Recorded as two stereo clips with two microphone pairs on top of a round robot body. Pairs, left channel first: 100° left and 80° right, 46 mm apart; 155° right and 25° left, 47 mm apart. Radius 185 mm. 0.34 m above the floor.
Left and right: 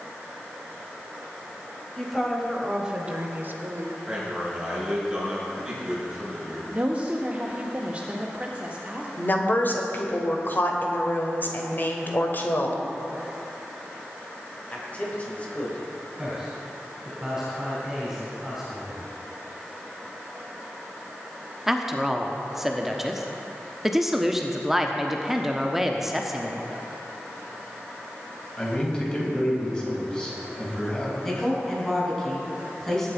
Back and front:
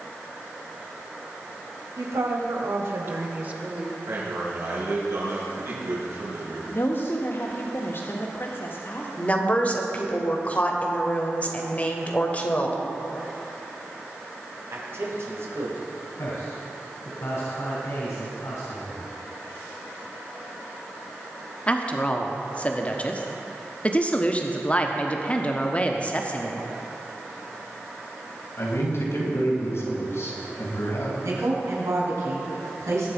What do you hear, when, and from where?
2.0 s a woman speaking: 20° left, 3 m; by 4.0 s 50° right, 2 m
4.1 s a man speaking: straight ahead, 6 m
6.7 s a woman speaking: 140° right, 1.6 m
9.2 s a woman speaking: 145° left, 2.5 m
14.7 s a man speaking: 45° left, 3 m
16.2 s a man speaking: 160° right, 3 m
21.7 s a man speaking: 155° right, 1.5 m
28.6 s a man speaking: 175° left, 3.5 m
31.2 s a woman speaking: 20° left, 5 m